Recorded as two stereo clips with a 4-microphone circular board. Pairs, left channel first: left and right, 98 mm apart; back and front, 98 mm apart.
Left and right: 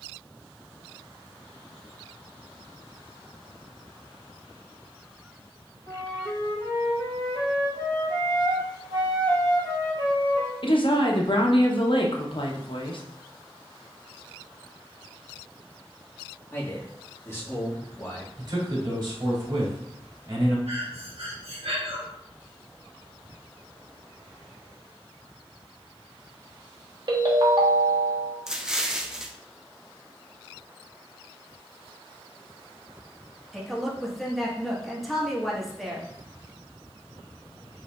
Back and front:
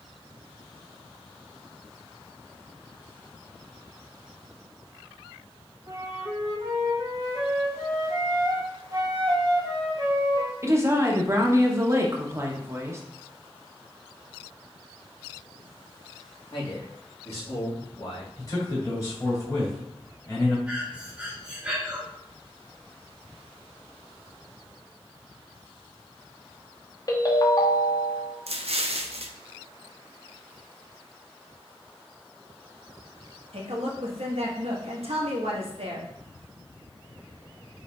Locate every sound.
5.9 s a flute: 50° right, 1.7 m
10.6 s a woman speaking: 60° left, 0.8 m
16.5 s a man speaking: 155° left, 1.7 m
18.4 s a man speaking: 130° right, 2.5 m
20.7 s breathing: 80° right, 1.2 m
27.1 s a ringtone: 130° right, 0.9 m
28.5 s an explosion: 5° right, 0.5 m
33.5 s a woman speaking: straight ahead, 1.2 m